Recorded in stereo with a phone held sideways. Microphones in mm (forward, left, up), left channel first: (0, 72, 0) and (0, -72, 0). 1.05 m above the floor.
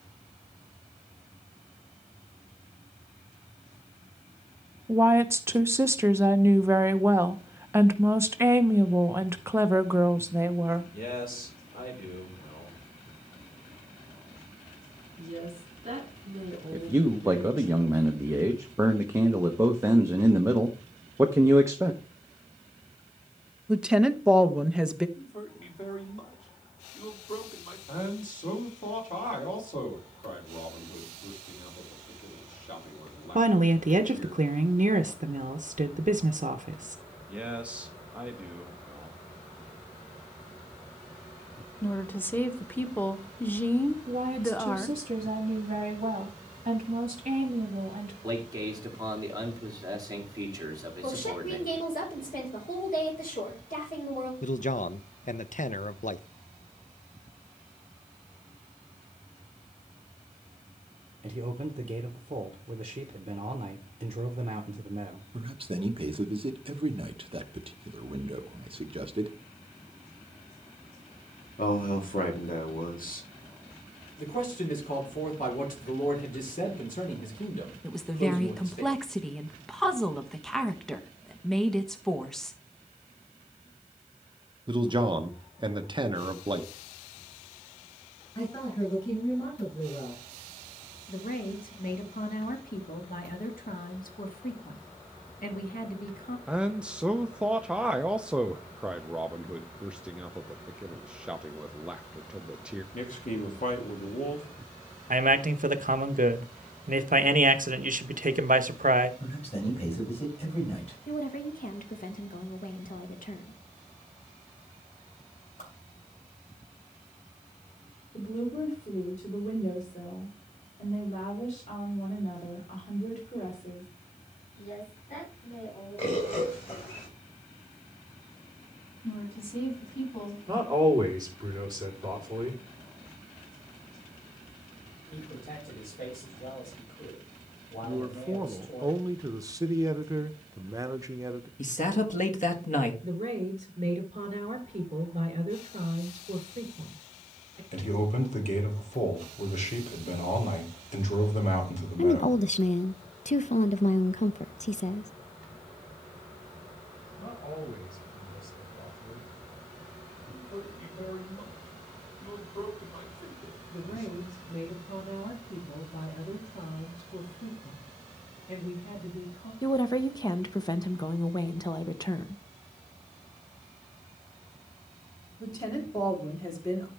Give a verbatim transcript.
Wyatt's two sisters I knew very well, and most amiable and clever girls they were. Yes, I do know. Yes, that little... If you, like other young men of the age, burn the candle at both ends and in the middle, what can you expect? Lieutenant Baldwin has been... You hurt me very much. You have broken my... And so thought I also, cried Robin Hood, bursting out of the little shouting with... Finally, at the edge of the clearing, nearest the mills, stood the business office. Yes, I do. In order to save the people, Jean, Wyatt's two art. sisters I knew very well, and most amiable and... Blake gazed upon the unpossessing features of his well, subordinate. Well, Shep Green Gables up and spent the whole day at the shore, daffing the world. Little John, and the tenor of Blythe. And he opened the gate of the fold, where the sheep had been all night, and drove them out into the meadow. Perhaps then he pays a visit every night to that particular window, I suggested. Oh, how frightened I was. The question is called forth by what the Lord had just said concerning his kingdom. It was the very complexity and puzzle of the character that made its force. Little John and the tenor of Blythe. I thought her looking remarkably well. The raids made upon our people by other tribes were frequent, and we had to be confident. And so thought I also, cried Robin Hood, bursting out of the thicket and shouting with laughter till the tear. Next came a fight with the wolf. I am acting for the common good, and if by any accident you should be taken by surprise... Perhaps then he pays a visit every night. Do whatever you can to prevent him going away until I return. The bluebird flew to the windowsill, and they lavished on one another a hundred caresses. Yes, that may always... In order to save the people... Not always, Bruno said thoughtfully. He protected his face as well as he could. You were formal only to the city editor, the managing editor. He sat up late that night. The raids made upon our people by other tribes were frequent. And he opened the gate of the fold where the sheep had been all night and drove them out into the meadow. I'm an oldish man, too fond of my own comforts, he says. Not always, he said thoughtfully. You hurt me very much. You have broken my finger. The raids made upon our people by other tribes were frequent, and we had to be confident. Do whatever you can to prevent him going away until I return. Lieutenant Baldwin has been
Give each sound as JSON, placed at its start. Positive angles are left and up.
{"t": 4.9, "sound": "a woman speaking", "side_deg": -20, "distance_m": 0.8}
{"t": 10.9, "sound": "a man speaking", "side_deg": 85, "distance_m": 3.5}
{"t": 15.2, "sound": "a woman speaking", "side_deg": -50, "distance_m": 2.5}
{"t": 16.7, "sound": "a man speaking", "side_deg": -20, "distance_m": 0.7}
{"t": 23.7, "sound": "a woman speaking", "side_deg": -5, "distance_m": 0.7}
{"t": 25.2, "sound": "a man speaking", "side_deg": 50, "distance_m": 2.5}
{"t": 27.9, "sound": "a man speaking", "side_deg": 65, "distance_m": 2.5}
{"t": 33.4, "sound": "a woman speaking", "side_deg": -60, "distance_m": 0.7}
{"t": 37.3, "sound": "a man speaking", "side_deg": -10, "distance_m": 1.6}
{"t": 41.8, "sound": "a woman speaking", "side_deg": 15, "distance_m": 0.9}
{"t": 44.1, "sound": "a woman speaking", "side_deg": -55, "distance_m": 1.9}
{"t": 48.2, "sound": "a man speaking", "side_deg": -25, "distance_m": 2.5}
{"t": 51.0, "sound": "a woman speaking", "side_deg": 85, "distance_m": 4.5}
{"t": 54.4, "sound": "a man speaking", "side_deg": 60, "distance_m": 0.6}
{"t": 61.2, "sound": "a man speaking", "side_deg": -45, "distance_m": 1.0}
{"t": 65.3, "sound": "a man speaking", "side_deg": -40, "distance_m": 1.0}
{"t": 71.6, "sound": "a man speaking", "side_deg": 75, "distance_m": 1.7}
{"t": 74.2, "sound": "a man speaking", "side_deg": 70, "distance_m": 3.5}
{"t": 77.8, "sound": "a woman speaking", "side_deg": 5, "distance_m": 1.0}
{"t": 84.7, "sound": "a man speaking", "side_deg": -35, "distance_m": 0.8}
{"t": 88.3, "sound": "a woman speaking", "side_deg": 35, "distance_m": 5.0}
{"t": 91.1, "sound": "a woman speaking", "side_deg": 75, "distance_m": 1.9}
{"t": 96.5, "sound": "a man speaking", "side_deg": -5, "distance_m": 0.5}
{"t": 102.9, "sound": "a man speaking", "side_deg": 60, "distance_m": 2.5}
{"t": 105.1, "sound": "a man speaking", "side_deg": -65, "distance_m": 0.8}
{"t": 109.2, "sound": "a man speaking", "side_deg": 45, "distance_m": 6.5}
{"t": 111.1, "sound": "a woman speaking", "side_deg": 70, "distance_m": 1.6}
{"t": 115.6, "sound": "a whoosh", "side_deg": 65, "distance_m": 3.0}
{"t": 118.1, "sound": "a woman speaking", "side_deg": 55, "distance_m": 3.5}
{"t": 124.5, "sound": "a woman speaking", "side_deg": 55, "distance_m": 6.5}
{"t": 126.0, "sound": "a bird", "side_deg": 45, "distance_m": 5.5}
{"t": 129.0, "sound": "a woman speaking", "side_deg": 40, "distance_m": 6.5}
{"t": 130.5, "sound": "a man speaking", "side_deg": -25, "distance_m": 3.0}
{"t": 135.1, "sound": "a man speaking", "side_deg": 60, "distance_m": 5.5}
{"t": 137.8, "sound": "a man speaking", "side_deg": -25, "distance_m": 0.6}
{"t": 141.6, "sound": "a man speaking", "side_deg": 60, "distance_m": 1.6}
{"t": 143.0, "sound": "a woman speaking", "side_deg": -50, "distance_m": 3.0}
{"t": 147.7, "sound": "a man speaking", "side_deg": 55, "distance_m": 3.0}
{"t": 152.0, "sound": "a woman speaking", "side_deg": 55, "distance_m": 0.5}
{"t": 157.2, "sound": "a man speaking", "side_deg": 85, "distance_m": 5.5}
{"t": 160.3, "sound": "a man speaking", "side_deg": 50, "distance_m": 6.0}
{"t": 163.7, "sound": "a woman speaking", "side_deg": 55, "distance_m": 2.0}
{"t": 169.6, "sound": "a woman speaking", "side_deg": 25, "distance_m": 0.8}
{"t": 175.4, "sound": "a woman speaking", "side_deg": 25, "distance_m": 3.0}